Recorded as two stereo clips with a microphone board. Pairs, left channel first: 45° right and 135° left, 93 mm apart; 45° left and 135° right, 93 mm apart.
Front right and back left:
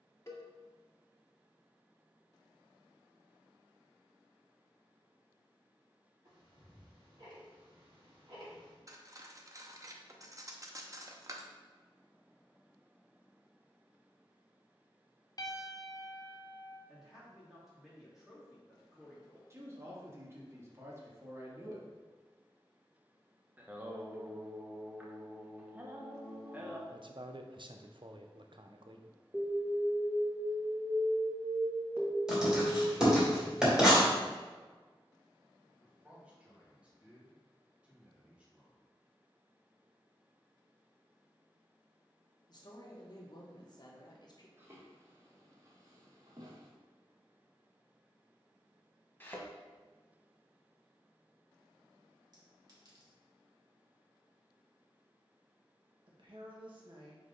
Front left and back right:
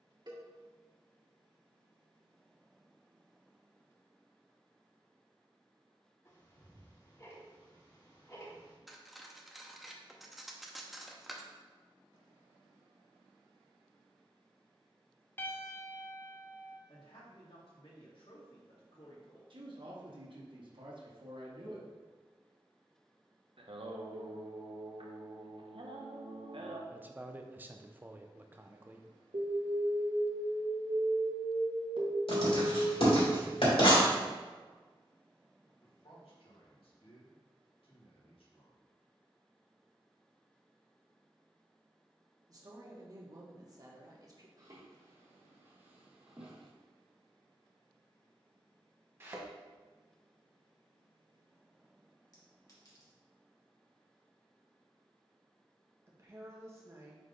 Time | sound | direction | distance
0.3 | a cowbell | 105° right | 1.8 m
6.2 | ticking | 100° left | 2.5 m
8.9 | cutlery clinking | 135° left | 0.7 m
15.4 | a piano | 15° right | 0.8 m
16.9 | a man speaking | 50° left | 2.5 m
19.5 | a man speaking | 165° right | 1.8 m
23.6 | singing | 155° right | 0.9 m
26.9 | a man speaking | 155° left | 0.6 m
29.3 | an alarm | 160° right | 1.4 m
32.3 | writing | 55° left | 2.5 m
35.6 | a man speaking | 60° left | 2 m
42.5 | a woman speaking | 85° right | 1.4 m
44.6 | footsteps | 170° right | 1.9 m
49.2 | a thud | 95° right | 1.3 m
52.3 | a clink | 90° left | 2 m
56.1 | a woman speaking | 165° left | 1.8 m